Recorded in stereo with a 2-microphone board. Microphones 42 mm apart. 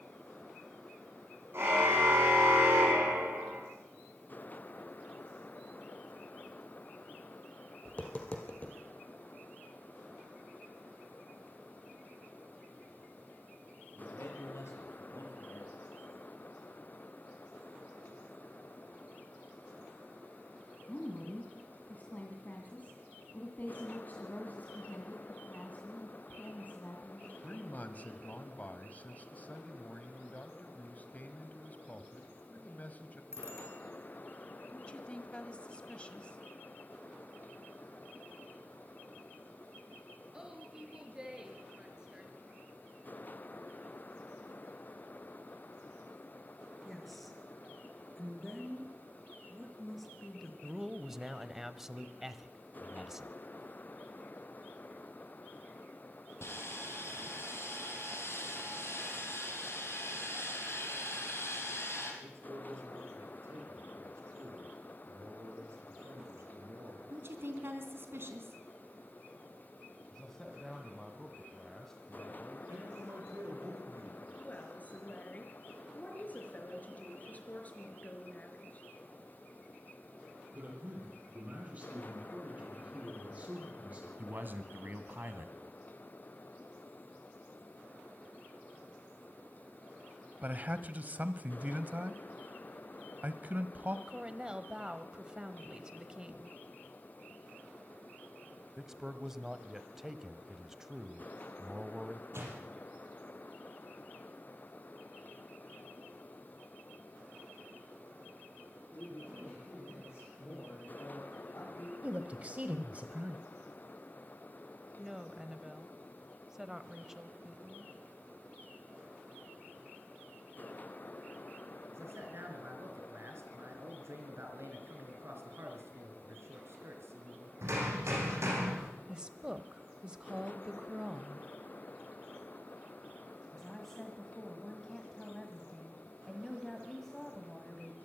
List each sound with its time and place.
1.5 s a car horn: 60° right (ahead or behind), 9 m; by 3.6 s 65° right (ahead or behind), 8 m
7.8 s tapping: 30° left (ahead or behind), 3 m
13.9 s a man speaking: 70° left (ahead or behind), 6 m
20.9 s a woman speaking: 45° left (ahead or behind), 2 m
27.4 s a man speaking: 35° left (ahead or behind), 1.7 m
33.3 s a bicycle bell: 75° right (ahead or behind), 3 m
34.7 s a woman speaking: 25° left (ahead or behind), 1.9 m
40.3 s a woman speaking: 20° right (ahead or behind), 4 m
46.9 s a woman speaking: centre (ahead or behind), 3.5 m
50.6 s a man speaking: 10° right (ahead or behind), 1.0 m
56.4 s sawing: 70° left (ahead or behind), 3.5 m
62.2 s a man speaking: 75° right (ahead or behind), 6 m
67.1 s a woman speaking: 60° right (ahead or behind), 3 m
70.1 s a man speaking: 10° left (ahead or behind), 1.7 m
72.7 s a man speaking: 70° right (ahead or behind), 8.5 m
74.4 s a woman speaking: 35° left (ahead or behind), 4 m
80.5 s a man speaking: 30° right (ahead or behind), 9.5 m
84.2 s a man speaking: 45° right (ahead or behind), 2.5 m
90.4 s a man speaking: 35° right (ahead or behind), 1.2 m
94.1 s a woman speaking: 20° right (ahead or behind), 1.1 m
98.8 s a man speaking: 10° right (ahead or behind), 1.1 m
102.3 s a door slam: 70° right (ahead or behind), 5.5 m
108.9 s a man speaking: 65° left (ahead or behind), 7 m
112.0 s a woman speaking: 30° right (ahead or behind), 1.2 m
115.0 s a woman speaking: 10° right (ahead or behind), 0.9 m
121.9 s a man speaking: 65° right (ahead or behind), 4 m
127.6 s hammering: 85° right, 6 m
129.1 s a woman speaking: 20° right (ahead or behind), 1.1 m
133.5 s a woman speaking: 10° left (ahead or behind), 2 m